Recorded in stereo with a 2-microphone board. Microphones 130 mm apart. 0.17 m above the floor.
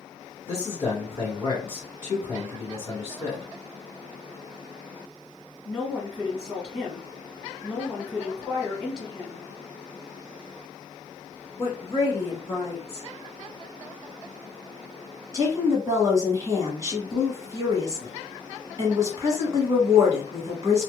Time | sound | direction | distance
0.5 | a man speaking | 20° right (ahead or behind) | 1.5 m
5.7 | a woman speaking | 5° left (ahead or behind) | 1.4 m
11.6 | a woman speaking | 30° left (ahead or behind) | 1.2 m
15.3 | a woman speaking | 25° right (ahead or behind) | 1.2 m